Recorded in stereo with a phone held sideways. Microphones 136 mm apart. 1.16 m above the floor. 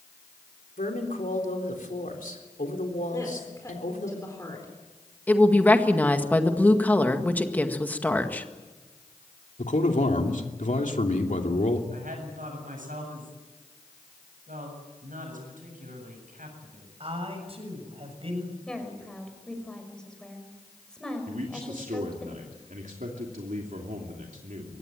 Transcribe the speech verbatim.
Vermin crawled over the floors, over the walls, and over the heart. It will be recognized by the blue color which it gives with starch. The coat of arms, devised for me by the Royal... I hadn't thought of myself as, well, not as particularly captivating. I, too, have been... Very proud, replied Missus Ware, smiling. We reached the store at night and expected to leave for home the next noon.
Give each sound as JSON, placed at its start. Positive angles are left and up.
{"t": 0.8, "sound": "a woman speaking", "side_deg": 80, "distance_m": 4.0}
{"t": 3.1, "sound": "a woman speaking", "side_deg": 25, "distance_m": 4.5}
{"t": 5.3, "sound": "a woman speaking", "side_deg": 10, "distance_m": 1.8}
{"t": 9.6, "sound": "a man speaking", "side_deg": 70, "distance_m": 2.5}
{"t": 11.9, "sound": "a woman speaking", "side_deg": -85, "distance_m": 7.5}
{"t": 17.0, "sound": "a man speaking", "side_deg": -45, "distance_m": 7.5}
{"t": 18.7, "sound": "a woman speaking", "side_deg": 5, "distance_m": 5.5}
{"t": 21.3, "sound": "a man speaking", "side_deg": -75, "distance_m": 3.0}